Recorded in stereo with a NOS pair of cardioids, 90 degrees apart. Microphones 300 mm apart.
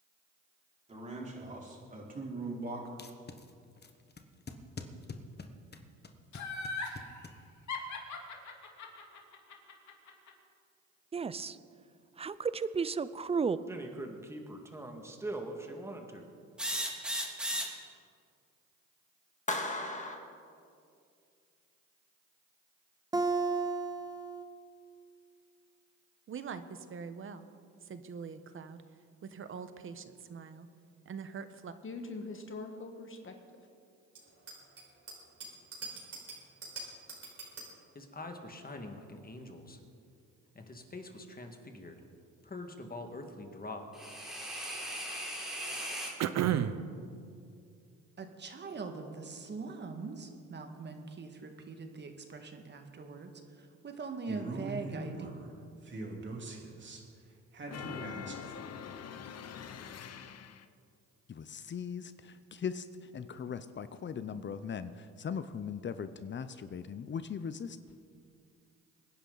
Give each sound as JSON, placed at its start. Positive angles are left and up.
{"t": 0.9, "sound": "a man speaking", "azimuth_deg": -20, "distance_m": 5.0}
{"t": 3.0, "sound": "tape being pulled", "azimuth_deg": 35, "distance_m": 1.2}
{"t": 6.3, "sound": "laughter", "azimuth_deg": 70, "distance_m": 3.0}
{"t": 11.1, "sound": "a woman speaking", "azimuth_deg": -20, "distance_m": 0.5}
{"t": 13.7, "sound": "a man speaking", "azimuth_deg": -10, "distance_m": 2.0}
{"t": 16.6, "sound": "a drill", "azimuth_deg": -5, "distance_m": 3.0}
{"t": 19.5, "sound": "a clap", "azimuth_deg": 25, "distance_m": 1.8}
{"t": 23.1, "sound": "a guitar", "azimuth_deg": -15, "distance_m": 1.2}
{"t": 26.3, "sound": "a woman speaking", "azimuth_deg": -45, "distance_m": 1.0}
{"t": 31.8, "sound": "a woman speaking", "azimuth_deg": 45, "distance_m": 1.3}
{"t": 34.1, "sound": "a bicycle bell", "azimuth_deg": -55, "distance_m": 4.5}
{"t": 38.0, "sound": "a man speaking", "azimuth_deg": 30, "distance_m": 1.8}
{"t": 43.9, "sound": "a hiss", "azimuth_deg": 0, "distance_m": 3.5}
{"t": 46.2, "sound": "throat clearing", "azimuth_deg": -60, "distance_m": 0.8}
{"t": 48.2, "sound": "a woman speaking", "azimuth_deg": -35, "distance_m": 1.8}
{"t": 54.3, "sound": "a man speaking", "azimuth_deg": -40, "distance_m": 3.5}
{"t": 57.7, "sound": "a chime", "azimuth_deg": 55, "distance_m": 0.8}
{"t": 61.3, "sound": "a man speaking", "azimuth_deg": 40, "distance_m": 0.6}
{"t": 67.9, "sound": "a whoosh", "azimuth_deg": 60, "distance_m": 0.9}